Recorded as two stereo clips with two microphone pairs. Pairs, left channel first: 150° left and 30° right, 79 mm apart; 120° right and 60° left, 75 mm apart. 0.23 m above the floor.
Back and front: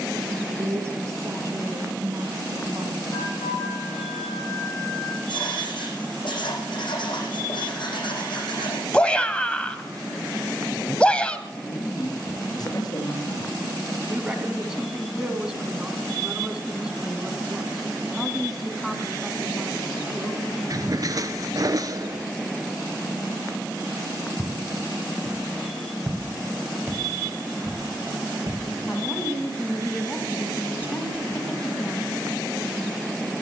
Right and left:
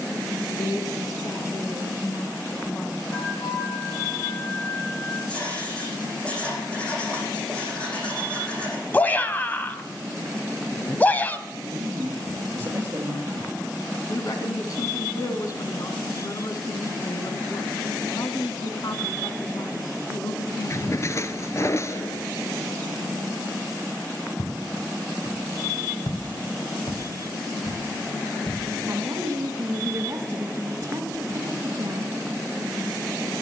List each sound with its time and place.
0.5 s a woman speaking: 80° right, 3.5 m; by 3.0 s 55° right, 1.9 m
3.1 s a flute: 175° left, 6.5 m
5.3 s writing: 165° left, 6.5 m
8.9 s a shout: 155° right, 1.1 m
11.5 s a man speaking: 115° left, 4.5 m
14.1 s a man speaking: 110° right, 1.9 m
18.1 s a woman speaking: 125° right, 1.9 m
20.7 s a splash: 70° right, 0.9 m
24.4 s footsteps: 140° right, 2.5 m; by 28.6 s 90° right, 5 m
28.9 s a woman speaking: 95° left, 1.8 m